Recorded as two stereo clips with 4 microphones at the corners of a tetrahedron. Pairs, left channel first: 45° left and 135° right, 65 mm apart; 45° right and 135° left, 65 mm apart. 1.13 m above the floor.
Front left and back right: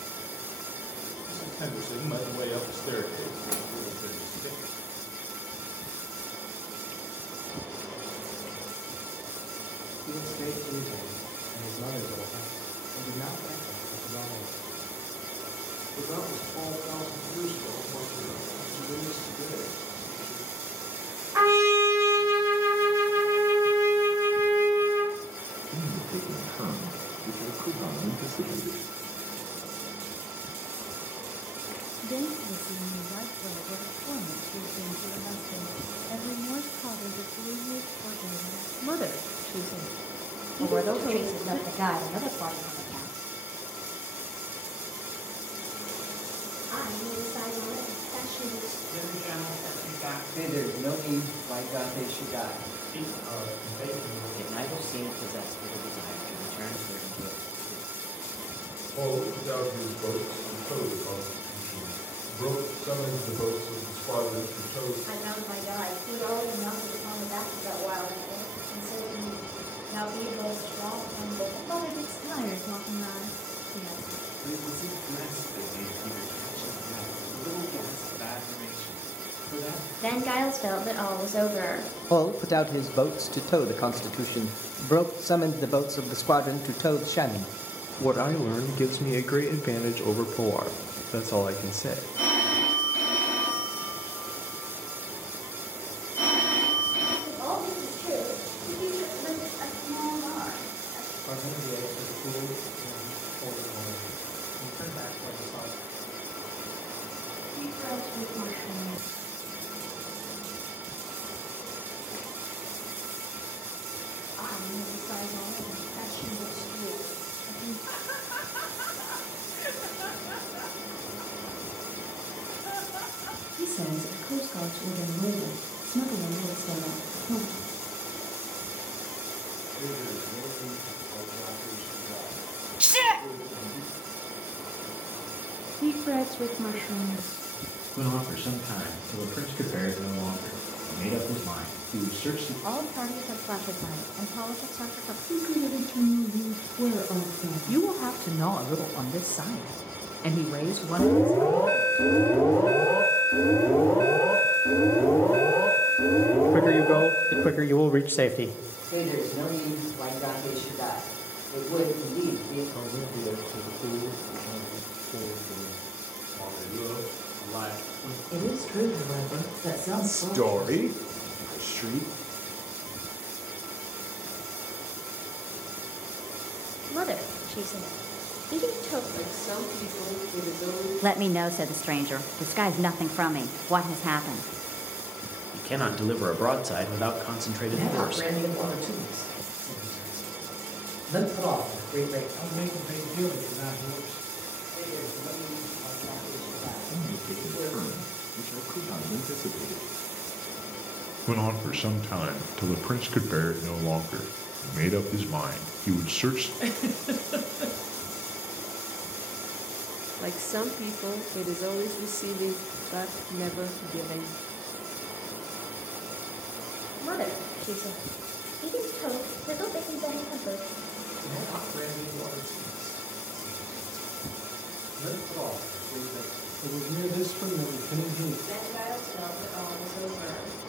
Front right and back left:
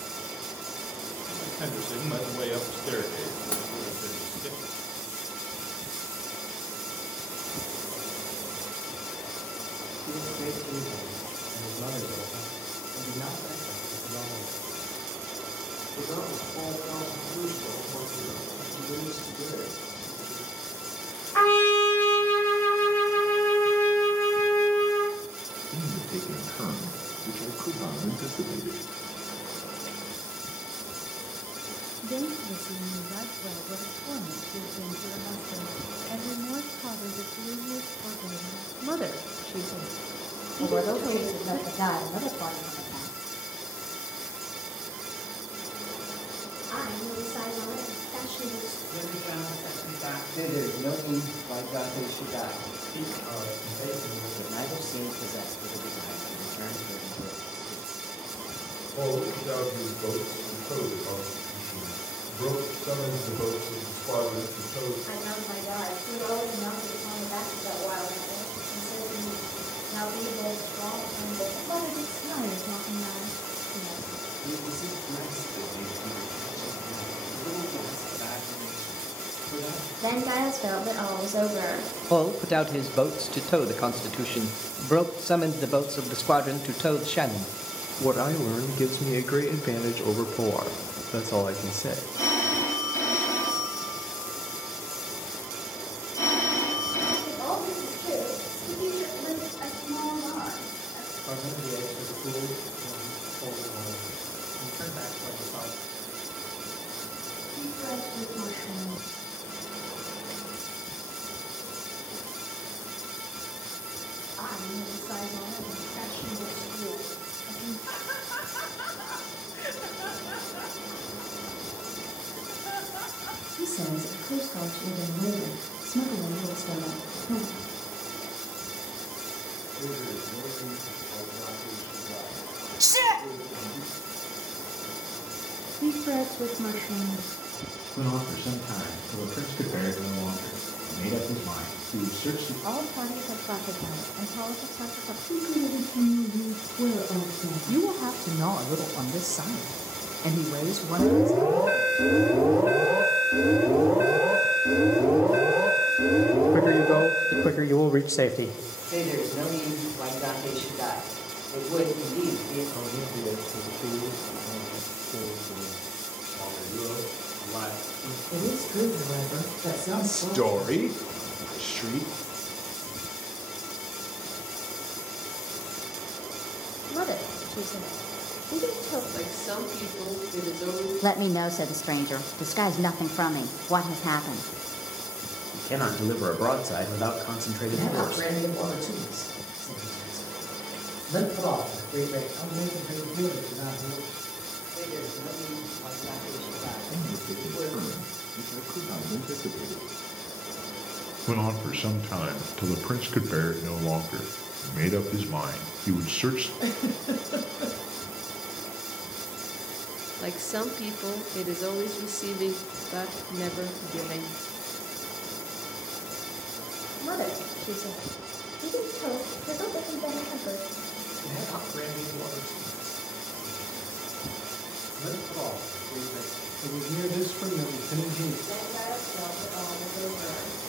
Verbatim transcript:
Tender signal on the way up the staircase. But that was twelve thousand years ago. What's it is today? Things have taken a turn which I could not have anticipated. Dave was in New Roswell with a foreman she had been to her husband, and remorse called her the gloomiest foreboding. Mother, she said. Or were those traces of the guy another part of the town? I know the size on it. Fashionable. Every child has to die. There's no need why God they should die. Yet neither seemed possessed with a desire to return to their good. Paul looked out of his boats and towed the Constitution. Broke some into the boats of the squadron to tow. I found my guide, put all the mounted upon the back of that wild animal, and said to me, now be both strong and bold. What are these flyers walking around? Yes. It was a dress that gave Peter a little gasp of admiration. For that. Then Giles felt that all was over. Paul put out his boats to tow the Constitution. Broke summoned the boats of the squadron to tow the Shannon. What I learned gives me a great advantage over Polar. That's all I can say. If all this is true, the future lives a small arm. Are some of the eggs of the pool hold it on and turn back like a sponge? Deep breath with mushrooms. I know the size on it and fashionable schools. He says a Coast Guard will then later smuggle a little stuff home. Deep breaths with mushrooms. Went on for some time till the prince could bear it no longer. He made up his mind. He would search the... All parties have prophesied, and politics have to come. Where are you will have to gnaw a little on this side. And he raised one of his The quicker you go, the quicker you will reach safety. Say there is no need why Dante should die. It would indeed be a conducive to the food and the It is true, however, that some story, street. Mother, she said. Eating tofu. Like some people, it is always... Let me know, said the stranger. Disguise nothing from me. What has happened? You cannot deliver a broadside without concentrated force. Brandy and water too, said the stranger. Let it put off at a great rate. I'll make them pay the deal if you're not yours. There is no need like that and you take a turn, which I could not have anticipated. Went on for some time, till the prince could bear it no longer. He made up his mind. He would search... Like some people, it is always receiving, but never giving. Mother, she said, eating toast, little bit better comfort. And had hot brandy and water to Let it fall. It was near this spring that we finished. Then Giles felt that all was over.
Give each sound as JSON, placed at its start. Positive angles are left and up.
{"t": 1.3, "sound": "a man speaking", "azimuth_deg": 60, "distance_m": 1.3}
{"t": 3.5, "sound": "keys jangling", "azimuth_deg": 25, "distance_m": 1.6}
{"t": 10.1, "sound": "a man speaking", "azimuth_deg": 75, "distance_m": 2.0}
{"t": 16.0, "sound": "a woman speaking", "azimuth_deg": -10, "distance_m": 3.0}
{"t": 21.4, "sound": "a trumpet", "azimuth_deg": -95, "distance_m": 2.0}
{"t": 25.7, "sound": "a man speaking", "azimuth_deg": -155, "distance_m": 1.2}
{"t": 32.0, "sound": "a woman speaking", "azimuth_deg": 85, "distance_m": 0.7}
{"t": 38.8, "sound": "a woman speaking", "azimuth_deg": 80, "distance_m": 0.6}
{"t": 40.6, "sound": "a woman speaking", "azimuth_deg": -60, "distance_m": 1.4}
{"t": 46.7, "sound": "a woman speaking", "azimuth_deg": -165, "distance_m": 2.0}
{"t": 48.9, "sound": "a woman speaking", "azimuth_deg": -55, "distance_m": 4.0}
{"t": 50.4, "sound": "a man speaking", "azimuth_deg": -70, "distance_m": 2.5}
{"t": 52.9, "sound": "a man speaking", "azimuth_deg": -65, "distance_m": 4.5}
{"t": 54.4, "sound": "a man speaking", "azimuth_deg": -20, "distance_m": 1.3}
{"t": 59.0, "sound": "a man speaking", "azimuth_deg": -5, "distance_m": 4.0}
{"t": 65.1, "sound": "a woman speaking", "azimuth_deg": -80, "distance_m": 3.0}
{"t": 71.5, "sound": "a woman speaking", "azimuth_deg": 105, "distance_m": 1.2}
{"t": 74.4, "sound": "a man speaking", "azimuth_deg": -15, "distance_m": 1.8}
{"t": 80.0, "sound": "a woman speaking", "azimuth_deg": 115, "distance_m": 1.3}
{"t": 82.1, "sound": "a man speaking", "azimuth_deg": 30, "distance_m": 0.5}
{"t": 88.0, "sound": "a man speaking", "azimuth_deg": 0, "distance_m": 0.6}
{"t": 92.2, "sound": "a phone ringing", "azimuth_deg": 0, "distance_m": 4.0}
{"t": 97.3, "sound": "a woman speaking", "azimuth_deg": -80, "distance_m": 2.5}
{"t": 99.2, "sound": "a woman speaking", "azimuth_deg": -65, "distance_m": 4.5}
{"t": 101.2, "sound": "a man speaking", "azimuth_deg": 55, "distance_m": 2.0}
{"t": 107.5, "sound": "a woman speaking", "azimuth_deg": -65, "distance_m": 4.5}
{"t": 114.4, "sound": "a woman speaking", "azimuth_deg": 20, "distance_m": 2.0}
{"t": 117.9, "sound": "laughter", "azimuth_deg": 5, "distance_m": 1.3}
{"t": 123.6, "sound": "a woman speaking", "azimuth_deg": -75, "distance_m": 1.8}
{"t": 129.8, "sound": "a man speaking", "azimuth_deg": -70, "distance_m": 3.5}
{"t": 132.8, "sound": "a shout", "azimuth_deg": 155, "distance_m": 0.7}
{"t": 135.8, "sound": "a woman speaking", "azimuth_deg": 145, "distance_m": 0.6}
{"t": 138.0, "sound": "a man speaking", "azimuth_deg": -20, "distance_m": 1.2}
{"t": 142.6, "sound": "a woman speaking", "azimuth_deg": 145, "distance_m": 0.9}
{"t": 145.2, "sound": "a woman speaking", "azimuth_deg": -35, "distance_m": 0.9}
{"t": 147.7, "sound": "a woman speaking", "azimuth_deg": 105, "distance_m": 0.8}
{"t": 151.0, "sound": "an alarm", "azimuth_deg": 80, "distance_m": 3.0}
{"t": 156.4, "sound": "a man speaking", "azimuth_deg": -10, "distance_m": 0.5}
{"t": 158.9, "sound": "a man speaking", "azimuth_deg": 50, "distance_m": 2.5}
{"t": 162.7, "sound": "a man speaking", "azimuth_deg": 75, "distance_m": 0.8}
{"t": 166.3, "sound": "a man speaking", "azimuth_deg": -125, "distance_m": 3.0}
{"t": 168.3, "sound": "a woman speaking", "azimuth_deg": 155, "distance_m": 1.4}
{"t": 169.9, "sound": "a man speaking", "azimuth_deg": -120, "distance_m": 0.8}
{"t": 176.9, "sound": "a woman speaking", "azimuth_deg": -45, "distance_m": 0.7}
{"t": 179.1, "sound": "a woman speaking", "azimuth_deg": 55, "distance_m": 2.0}
{"t": 181.0, "sound": "a woman speaking", "azimuth_deg": -75, "distance_m": 0.5}
{"t": 185.5, "sound": "a man speaking", "azimuth_deg": -50, "distance_m": 0.9}
{"t": 187.7, "sound": "a man speaking", "azimuth_deg": -75, "distance_m": 2.5}
{"t": 192.3, "sound": "a man speaking", "azimuth_deg": 130, "distance_m": 1.7}
{"t": 194.8, "sound": "a man speaking", "azimuth_deg": -135, "distance_m": 3.0}
{"t": 196.9, "sound": "a man speaking", "azimuth_deg": 120, "distance_m": 1.1}
{"t": 201.3, "sound": "a man speaking", "azimuth_deg": 165, "distance_m": 0.7}
{"t": 206.6, "sound": "a giggle", "azimuth_deg": -40, "distance_m": 0.8}
{"t": 210.2, "sound": "a woman speaking", "azimuth_deg": -150, "distance_m": 0.5}
{"t": 217.0, "sound": "a woman speaking", "azimuth_deg": -15, "distance_m": 1.5}
{"t": 221.2, "sound": "a man speaking", "azimuth_deg": -105, "distance_m": 2.0}
{"t": 226.6, "sound": "a man speaking", "azimuth_deg": -155, "distance_m": 1.5}
{"t": 228.4, "sound": "a woman speaking", "azimuth_deg": -35, "distance_m": 3.0}